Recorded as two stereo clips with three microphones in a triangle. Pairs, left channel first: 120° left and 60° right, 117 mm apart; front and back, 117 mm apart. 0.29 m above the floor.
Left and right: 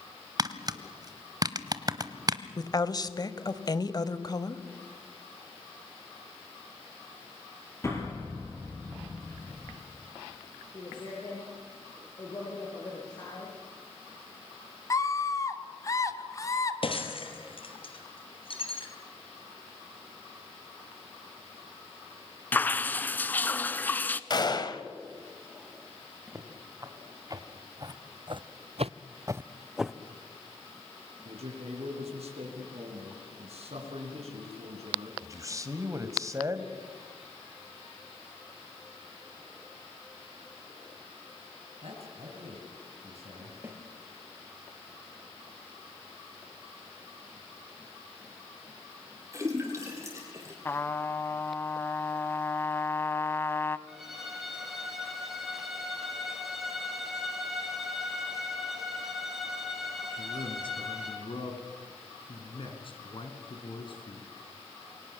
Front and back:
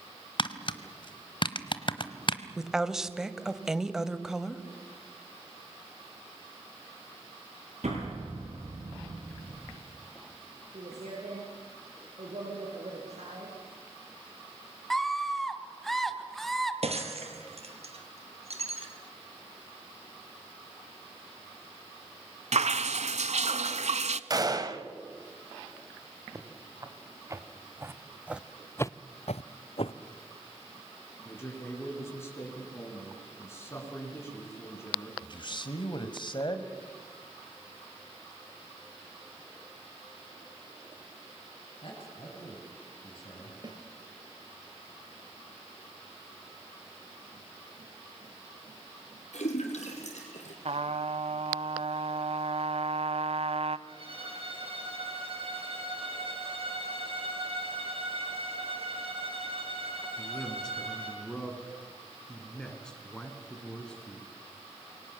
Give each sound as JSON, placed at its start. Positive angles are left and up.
{"t": 0.4, "sound": "tapping", "azimuth_deg": -20, "distance_m": 1.1}
{"t": 2.6, "sound": "a woman speaking", "azimuth_deg": 100, "distance_m": 1.1}
{"t": 7.8, "sound": "an explosion", "azimuth_deg": -175, "distance_m": 8.0}
{"t": 10.7, "sound": "a woman speaking", "azimuth_deg": 175, "distance_m": 5.5}
{"t": 14.9, "sound": "a scream", "azimuth_deg": 85, "distance_m": 1.5}
{"t": 16.8, "sound": "breaking glass", "azimuth_deg": 155, "distance_m": 3.0}
{"t": 22.5, "sound": "dripping", "azimuth_deg": -165, "distance_m": 0.7}
{"t": 24.3, "sound": "a gunshot", "azimuth_deg": 145, "distance_m": 1.3}
{"t": 26.4, "sound": "footsteps", "azimuth_deg": -120, "distance_m": 3.0}
{"t": 31.2, "sound": "a man speaking", "azimuth_deg": -65, "distance_m": 4.5}
{"t": 35.2, "sound": "a man speaking", "azimuth_deg": -15, "distance_m": 1.6}
{"t": 41.8, "sound": "a man speaking", "azimuth_deg": -40, "distance_m": 6.0}
{"t": 43.6, "sound": "a snare drum", "azimuth_deg": -130, "distance_m": 3.0}
{"t": 49.3, "sound": "a splash", "azimuth_deg": 5, "distance_m": 4.0}
{"t": 50.6, "sound": "a trumpet", "azimuth_deg": -175, "distance_m": 0.8}
{"t": 53.9, "sound": "a violin", "azimuth_deg": -145, "distance_m": 4.0}
{"t": 60.2, "sound": "a man speaking", "azimuth_deg": 85, "distance_m": 3.5}